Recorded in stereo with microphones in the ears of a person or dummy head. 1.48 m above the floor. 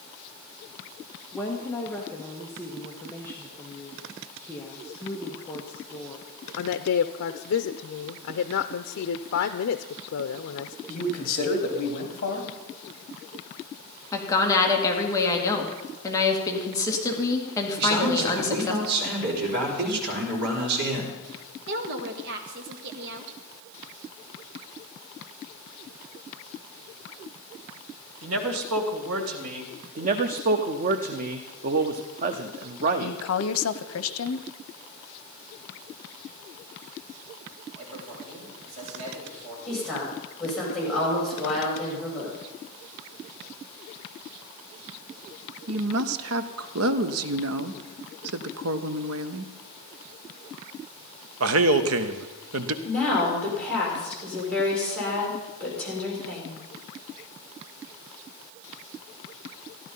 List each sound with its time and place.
1.3 s a woman speaking: 10° left (ahead or behind), 1.4 m
6.6 s a woman speaking: 80° left, 0.7 m
10.9 s a man speaking: 50° left (ahead or behind), 3 m
14.1 s a woman speaking: 15° left (ahead or behind), 2 m
17.8 s a man speaking: 55° right (ahead or behind), 4 m
21.7 s a woman speaking: 60° right (ahead or behind), 1.8 m
28.2 s a man speaking: 80° right, 2.5 m
30.0 s a man speaking: 45° right (ahead or behind), 0.7 m
33.0 s a woman speaking: 75° left (ahead or behind), 0.9 m
37.8 s a man speaking: 35° right (ahead or behind), 8 m
39.7 s a woman speaking: centre (ahead or behind), 7 m
45.7 s a woman speaking: 70° right (ahead or behind), 0.9 m
51.4 s a man speaking: 70° right (ahead or behind), 1.0 m
52.8 s a woman speaking: 5° left (ahead or behind), 5 m